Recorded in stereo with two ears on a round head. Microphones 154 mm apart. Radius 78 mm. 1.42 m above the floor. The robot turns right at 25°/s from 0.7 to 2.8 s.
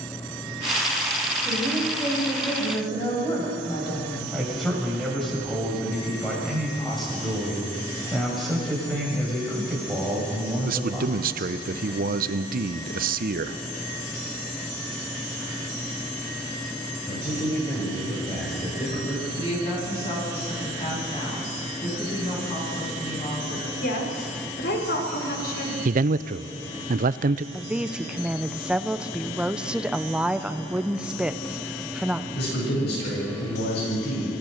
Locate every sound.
1.4 s a woman speaking: 10° right, 8.5 m; by 4.2 s 25° left, 8.5 m
4.3 s a man speaking: centre (ahead or behind), 6.5 m
10.7 s a man speaking: 55° right (ahead or behind), 0.8 m
17.1 s a man speaking: 30° left (ahead or behind), 5 m
19.4 s a woman speaking: 40° left (ahead or behind), 8.5 m
23.8 s a woman speaking: 60° left (ahead or behind), 4.5 m
25.9 s a man speaking: 50° right (ahead or behind), 0.6 m
27.5 s a woman speaking: 5° right (ahead or behind), 0.9 m
32.4 s a man speaking: 70° left (ahead or behind), 8.5 m